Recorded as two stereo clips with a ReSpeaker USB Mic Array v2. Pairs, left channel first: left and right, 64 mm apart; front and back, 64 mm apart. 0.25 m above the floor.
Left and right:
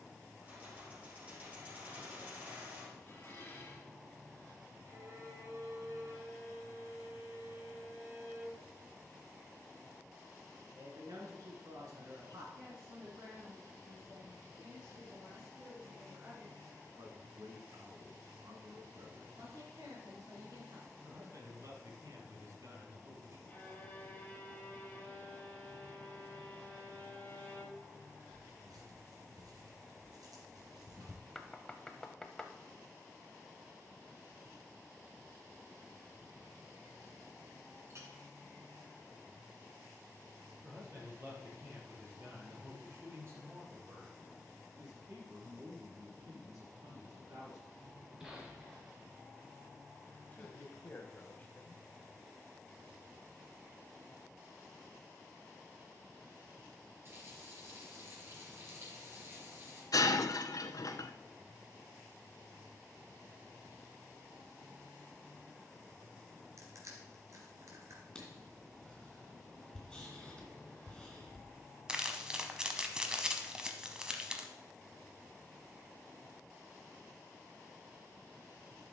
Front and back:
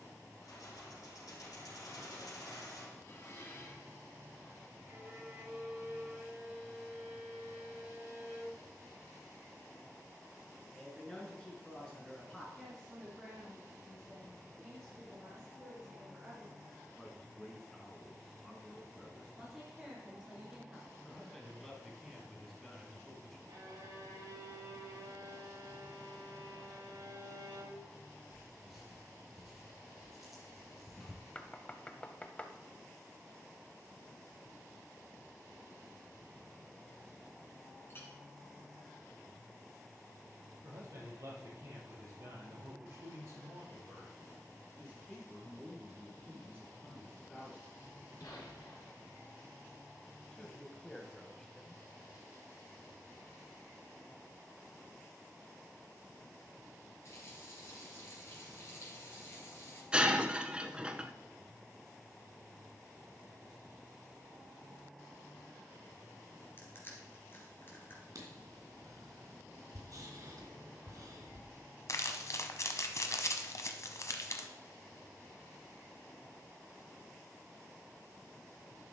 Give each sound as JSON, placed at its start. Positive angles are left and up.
{"t": 0.4, "sound": "keys jangling", "azimuth_deg": -25, "distance_m": 4.0}
{"t": 3.0, "sound": "dishes clattering", "azimuth_deg": 35, "distance_m": 3.0}
{"t": 4.8, "sound": "a violin", "azimuth_deg": -110, "distance_m": 5.0}
{"t": 10.8, "sound": "a man speaking", "azimuth_deg": -75, "distance_m": 3.5}
{"t": 12.6, "sound": "a woman speaking", "azimuth_deg": -90, "distance_m": 4.0}
{"t": 17.0, "sound": "a man speaking", "azimuth_deg": -85, "distance_m": 2.0}
{"t": 19.4, "sound": "a woman speaking", "azimuth_deg": -100, "distance_m": 4.5}
{"t": 21.0, "sound": "a man speaking", "azimuth_deg": -85, "distance_m": 2.5}
{"t": 23.5, "sound": "a violin", "azimuth_deg": 160, "distance_m": 2.0}
{"t": 28.3, "sound": "tearing paper", "azimuth_deg": -90, "distance_m": 2.5}
{"t": 31.4, "sound": "knocking", "azimuth_deg": 30, "distance_m": 0.8}
{"t": 37.9, "sound": "a clink", "azimuth_deg": -50, "distance_m": 2.0}
{"t": 40.6, "sound": "a man speaking", "azimuth_deg": -135, "distance_m": 5.5}
{"t": 44.8, "sound": "a man speaking", "azimuth_deg": -80, "distance_m": 2.5}
{"t": 48.2, "sound": "a gunshot", "azimuth_deg": -5, "distance_m": 2.5}
{"t": 50.3, "sound": "a man speaking", "azimuth_deg": 70, "distance_m": 1.2}
{"t": 57.0, "sound": "a running tap", "azimuth_deg": -40, "distance_m": 3.5}
{"t": 59.9, "sound": "breaking glass", "azimuth_deg": 110, "distance_m": 0.7}
{"t": 66.6, "sound": "crushing", "azimuth_deg": -50, "distance_m": 2.0}
{"t": 68.2, "sound": "writing", "azimuth_deg": 170, "distance_m": 3.0}
{"t": 71.9, "sound": "crumpling", "azimuth_deg": -15, "distance_m": 0.9}